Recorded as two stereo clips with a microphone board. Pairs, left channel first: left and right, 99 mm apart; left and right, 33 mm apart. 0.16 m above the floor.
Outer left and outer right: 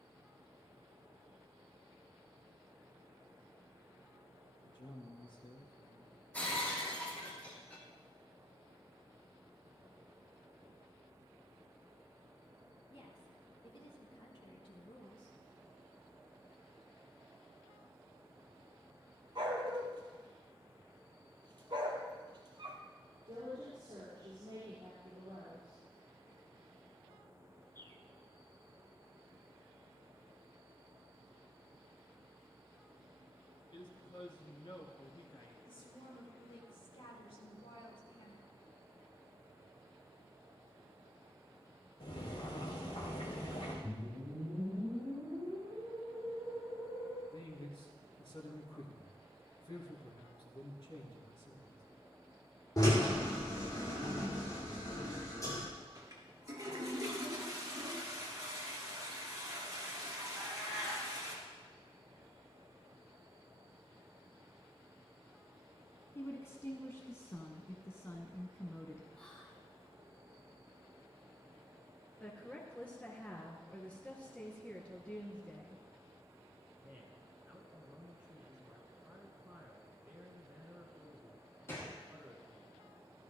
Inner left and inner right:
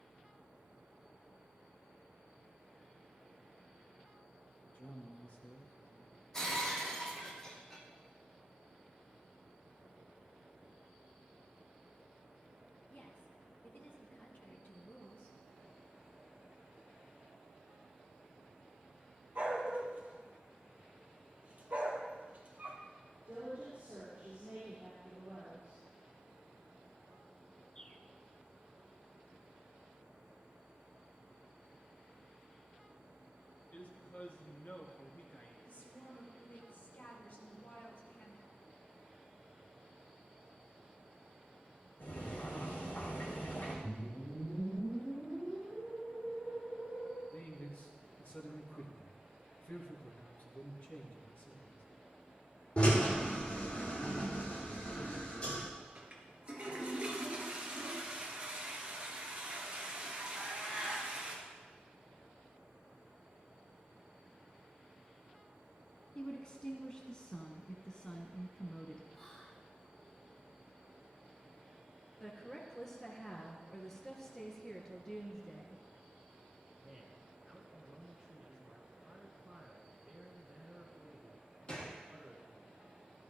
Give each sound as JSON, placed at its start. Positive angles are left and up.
{"t": 4.7, "sound": "a man speaking", "side_deg": 55, "distance_m": 2.0}
{"t": 6.3, "sound": "breaking glass", "side_deg": 15, "distance_m": 3.5}
{"t": 12.9, "sound": "a woman speaking", "side_deg": 65, "distance_m": 3.5}
{"t": 19.4, "sound": "a dog barking", "side_deg": -50, "distance_m": 1.9}
{"t": 23.3, "sound": "a woman speaking", "side_deg": -55, "distance_m": 5.5}
{"t": 27.8, "sound": "a bird", "side_deg": 25, "distance_m": 1.0}
{"t": 33.7, "sound": "a man speaking", "side_deg": 55, "distance_m": 2.0}
{"t": 35.6, "sound": "a woman speaking", "side_deg": 55, "distance_m": 3.5}
{"t": 42.0, "sound": "boiling", "side_deg": 60, "distance_m": 6.5}
{"t": 43.8, "sound": "a whoosh", "side_deg": -15, "distance_m": 6.0}
{"t": 47.3, "sound": "a man speaking", "side_deg": 55, "distance_m": 3.0}
{"t": 52.8, "sound": "a drill", "side_deg": 35, "distance_m": 7.0}
{"t": 56.0, "sound": "a toilet flushing", "side_deg": -40, "distance_m": 3.0}
{"t": 60.4, "sound": "a cat meowing", "side_deg": -10, "distance_m": 6.5}
{"t": 66.2, "sound": "a woman speaking", "side_deg": 25, "distance_m": 1.1}
{"t": 69.1, "sound": "whispering", "side_deg": 10, "distance_m": 2.5}
{"t": 72.2, "sound": "a woman speaking", "side_deg": 15, "distance_m": 2.5}
{"t": 76.8, "sound": "a man speaking", "side_deg": -15, "distance_m": 1.8}
{"t": 81.7, "sound": "a gunshot", "side_deg": 25, "distance_m": 3.0}